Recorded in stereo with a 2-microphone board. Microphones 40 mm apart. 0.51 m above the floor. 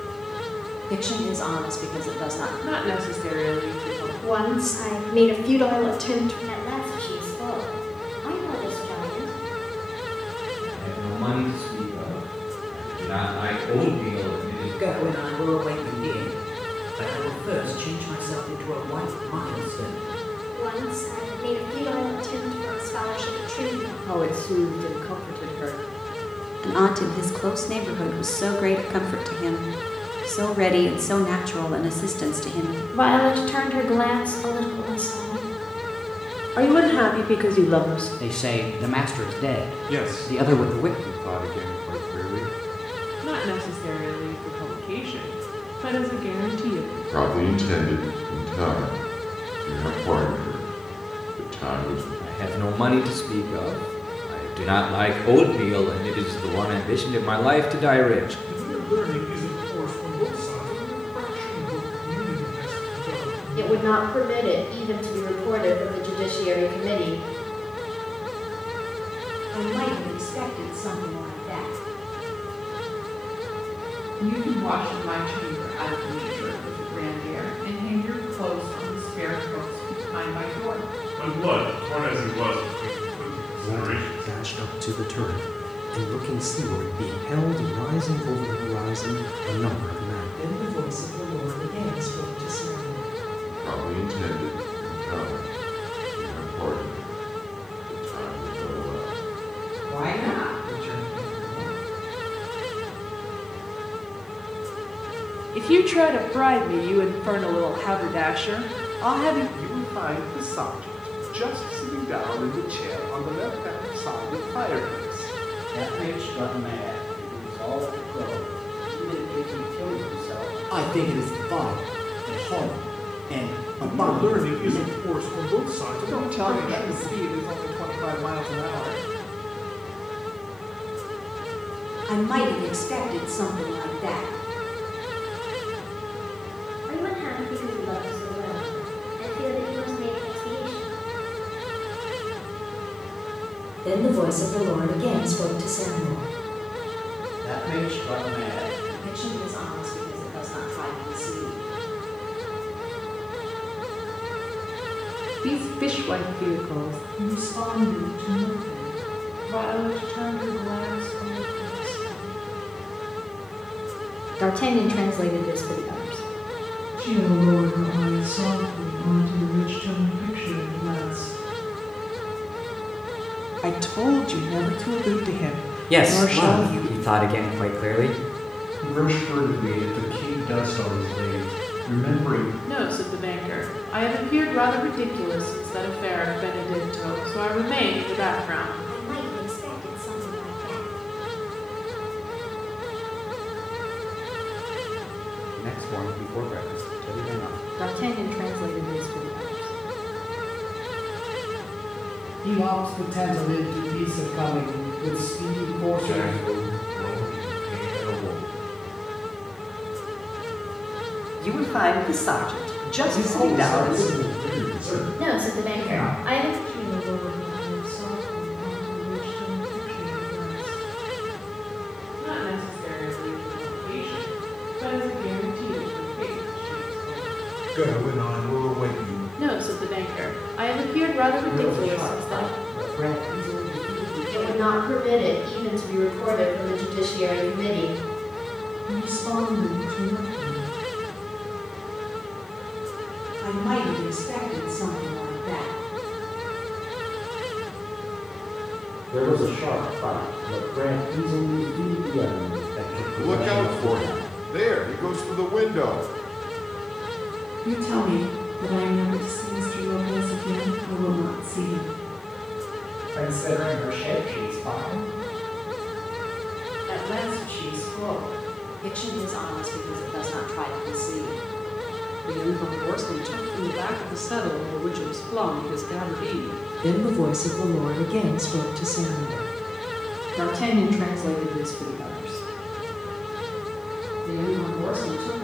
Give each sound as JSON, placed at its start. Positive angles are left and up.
{"t": 0.9, "sound": "a woman speaking", "side_deg": 15, "distance_m": 0.9}
{"t": 2.6, "sound": "a woman speaking", "side_deg": -10, "distance_m": 1.0}
{"t": 4.2, "sound": "a woman speaking", "side_deg": 10, "distance_m": 1.5}
{"t": 6.5, "sound": "a woman speaking", "side_deg": 40, "distance_m": 1.6}
{"t": 10.6, "sound": "a man speaking", "side_deg": -30, "distance_m": 3.0}
{"t": 14.8, "sound": "a man speaking", "side_deg": -55, "distance_m": 1.9}
{"t": 20.6, "sound": "a woman speaking", "side_deg": 15, "distance_m": 1.3}
{"t": 24.1, "sound": "a woman speaking", "side_deg": 35, "distance_m": 0.8}
{"t": 26.6, "sound": "a woman speaking", "side_deg": 15, "distance_m": 0.8}
{"t": 32.9, "sound": "a woman speaking", "side_deg": 40, "distance_m": 1.1}
{"t": 36.6, "sound": "a woman speaking", "side_deg": 35, "distance_m": 0.9}
{"t": 38.2, "sound": "a man speaking", "side_deg": 20, "distance_m": 0.6}
{"t": 39.9, "sound": "a man speaking", "side_deg": -10, "distance_m": 0.7}
{"t": 43.2, "sound": "a woman speaking", "side_deg": -5, "distance_m": 0.7}
{"t": 47.0, "sound": "a man speaking", "side_deg": 20, "distance_m": 1.4}
{"t": 52.2, "sound": "a man speaking", "side_deg": 0, "distance_m": 0.9}
{"t": 58.5, "sound": "a man speaking", "side_deg": 25, "distance_m": 2.0}
{"t": 63.6, "sound": "a woman speaking", "side_deg": 35, "distance_m": 1.5}
{"t": 69.5, "sound": "a woman speaking", "side_deg": -25, "distance_m": 2.5}
{"t": 74.2, "sound": "a woman speaking", "side_deg": -50, "distance_m": 3.0}
{"t": 81.2, "sound": "a man speaking", "side_deg": -55, "distance_m": 2.5}
{"t": 83.6, "sound": "a man speaking", "side_deg": 0, "distance_m": 1.0}
{"t": 90.4, "sound": "a woman speaking", "side_deg": -5, "distance_m": 4.0}
{"t": 93.5, "sound": "a man speaking", "side_deg": -20, "distance_m": 1.5}
{"t": 99.8, "sound": "a woman speaking", "side_deg": -25, "distance_m": 4.0}
{"t": 105.5, "sound": "a woman speaking", "side_deg": -10, "distance_m": 0.7}
{"t": 109.6, "sound": "a man speaking", "side_deg": -35, "distance_m": 1.0}
{"t": 115.7, "sound": "a man speaking", "side_deg": -15, "distance_m": 3.0}
{"t": 120.7, "sound": "a man speaking", "side_deg": -20, "distance_m": 1.0}
{"t": 123.8, "sound": "a man speaking", "side_deg": -35, "distance_m": 1.2}
{"t": 126.1, "sound": "a woman speaking", "side_deg": -35, "distance_m": 0.8}
{"t": 132.1, "sound": "a woman speaking", "side_deg": 5, "distance_m": 1.5}
{"t": 136.9, "sound": "a woman speaking", "side_deg": -25, "distance_m": 1.4}
{"t": 143.8, "sound": "a woman speaking", "side_deg": -10, "distance_m": 2.0}
{"t": 147.4, "sound": "a man speaking", "side_deg": 20, "distance_m": 3.0}
{"t": 149.0, "sound": "a woman speaking", "side_deg": -20, "distance_m": 1.2}
{"t": 155.4, "sound": "a woman speaking", "side_deg": -25, "distance_m": 0.9}
{"t": 157.2, "sound": "a woman speaking", "side_deg": -55, "distance_m": 4.0}
{"t": 159.5, "sound": "a woman speaking", "side_deg": 35, "distance_m": 1.8}
{"t": 164.4, "sound": "a woman speaking", "side_deg": 35, "distance_m": 1.0}
{"t": 167.0, "sound": "a woman speaking", "side_deg": -75, "distance_m": 4.5}
{"t": 173.6, "sound": "a woman speaking", "side_deg": 25, "distance_m": 0.8}
{"t": 175.9, "sound": "a man speaking", "side_deg": 5, "distance_m": 1.0}
{"t": 178.8, "sound": "a man speaking", "side_deg": 45, "distance_m": 2.5}
{"t": 182.7, "sound": "a woman speaking", "side_deg": 40, "distance_m": 1.1}
{"t": 188.9, "sound": "a woman speaking", "side_deg": -5, "distance_m": 2.5}
{"t": 195.6, "sound": "a man speaking", "side_deg": 45, "distance_m": 0.9}
{"t": 197.8, "sound": "a woman speaking", "side_deg": -40, "distance_m": 0.9}
{"t": 202.4, "sound": "a man speaking", "side_deg": 45, "distance_m": 2.5}
{"t": 206.0, "sound": "a man speaking", "side_deg": 55, "distance_m": 1.6}
{"t": 211.4, "sound": "a man speaking", "side_deg": 20, "distance_m": 1.2}
{"t": 213.1, "sound": "a man speaking", "side_deg": -40, "distance_m": 2.5}
{"t": 215.2, "sound": "a woman speaking", "side_deg": -45, "distance_m": 1.7}
{"t": 216.7, "sound": "a woman speaking", "side_deg": 40, "distance_m": 2.0}
{"t": 222.2, "sound": "a woman speaking", "side_deg": -50, "distance_m": 3.0}
{"t": 227.8, "sound": "a man speaking", "side_deg": 25, "distance_m": 1.4}
{"t": 229.4, "sound": "a woman speaking", "side_deg": -35, "distance_m": 1.0}
{"t": 231.5, "sound": "a man speaking", "side_deg": -65, "distance_m": 4.0}
{"t": 234.3, "sound": "a woman speaking", "side_deg": 10, "distance_m": 4.0}
{"t": 238.9, "sound": "a woman speaking", "side_deg": -50, "distance_m": 5.0}
{"t": 243.4, "sound": "a woman speaking", "side_deg": 0, "distance_m": 3.0}
{"t": 249.1, "sound": "a man speaking", "side_deg": -55, "distance_m": 2.0}
{"t": 253.2, "sound": "a man speaking", "side_deg": -5, "distance_m": 0.9}
{"t": 257.6, "sound": "a woman speaking", "side_deg": -75, "distance_m": 4.5}
{"t": 263.1, "sound": "a man speaking", "side_deg": -35, "distance_m": 3.0}
{"t": 266.9, "sound": "a woman speaking", "side_deg": 60, "distance_m": 2.0}
{"t": 268.8, "sound": "a woman speaking", "side_deg": 35, "distance_m": 1.1}
{"t": 272.3, "sound": "a woman speaking", "side_deg": 10, "distance_m": 1.1}
{"t": 276.8, "sound": "a woman speaking", "side_deg": -15, "distance_m": 1.2}
{"t": 280.4, "sound": "a woman speaking", "side_deg": -5, "distance_m": 1.2}
{"t": 284.2, "sound": "a woman speaking", "side_deg": -80, "distance_m": 3.0}